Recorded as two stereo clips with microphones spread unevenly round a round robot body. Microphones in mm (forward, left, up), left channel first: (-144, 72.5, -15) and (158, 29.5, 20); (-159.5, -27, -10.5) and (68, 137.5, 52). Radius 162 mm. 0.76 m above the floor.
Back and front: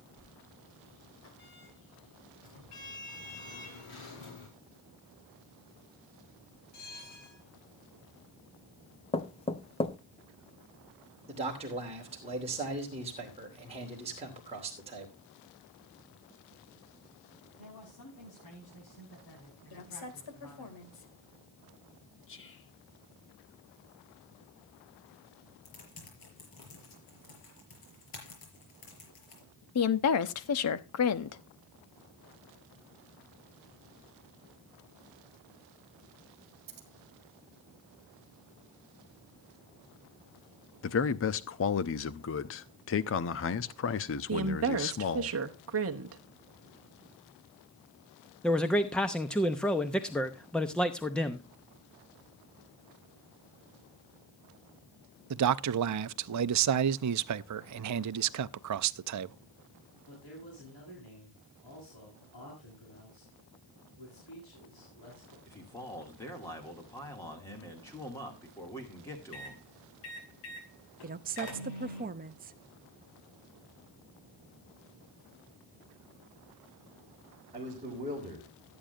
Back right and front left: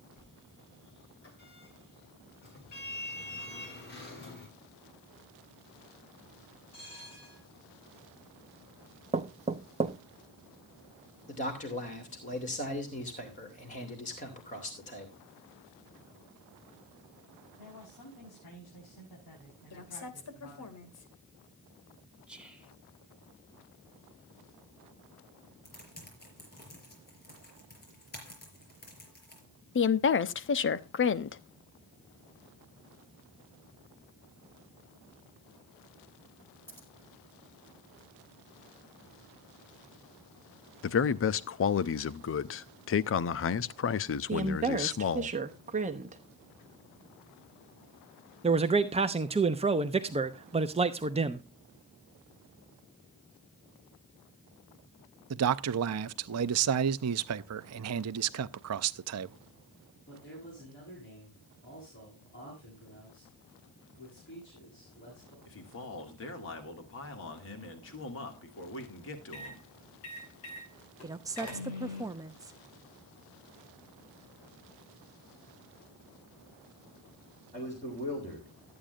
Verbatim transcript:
The doctor laughed, laid aside his newspaper, and handed his cup across the table. There was something strangely sympathetic. It upsets the performance. Jay. The embarrassed Fisher grinned. The very best qualities of goods take on the highest prices the when there is a small... The Fisher grinned. There was a great passing to and fro in Vicksburg, but its lights were dim. The doctor laughed, laid aside his newspaper, and handed his cup across the table. But there was another name, also often pronounced, with speeches less... If he falls, they're liable to pile on him and chew him up before we can get to him. It upsets the performance. I was bewildered.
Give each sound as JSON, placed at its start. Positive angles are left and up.
{"t": 0.2, "sound": "a sliding door", "azimuth_deg": 165, "distance_m": 7.5}
{"t": 6.7, "sound": "a bell", "azimuth_deg": 145, "distance_m": 8.0}
{"t": 9.1, "sound": "knocking", "azimuth_deg": 110, "distance_m": 0.9}
{"t": 11.3, "sound": "a man speaking", "azimuth_deg": -80, "distance_m": 2.5}
{"t": 17.6, "sound": "a man speaking", "azimuth_deg": -140, "distance_m": 5.5}
{"t": 19.7, "sound": "a woman speaking", "azimuth_deg": -170, "distance_m": 3.0}
{"t": 22.3, "sound": "whispering", "azimuth_deg": 125, "distance_m": 1.6}
{"t": 25.6, "sound": "typing on a keyboard", "azimuth_deg": 160, "distance_m": 5.0}
{"t": 29.8, "sound": "a woman speaking", "azimuth_deg": -165, "distance_m": 0.8}
{"t": 36.7, "sound": "scissors", "azimuth_deg": -70, "distance_m": 2.0}
{"t": 40.8, "sound": "a man speaking", "azimuth_deg": -155, "distance_m": 0.6}
{"t": 44.3, "sound": "a woman speaking", "azimuth_deg": -35, "distance_m": 0.9}
{"t": 48.4, "sound": "a man speaking", "azimuth_deg": 105, "distance_m": 0.7}
{"t": 55.3, "sound": "a man speaking", "azimuth_deg": 5, "distance_m": 0.5}
{"t": 60.1, "sound": "a man speaking", "azimuth_deg": 165, "distance_m": 8.0}
{"t": 65.5, "sound": "a man speaking", "azimuth_deg": -110, "distance_m": 2.5}
{"t": 69.3, "sound": "a microwave", "azimuth_deg": -175, "distance_m": 5.0}
{"t": 71.0, "sound": "a woman speaking", "azimuth_deg": -55, "distance_m": 0.6}
{"t": 77.5, "sound": "a man speaking", "azimuth_deg": -80, "distance_m": 3.0}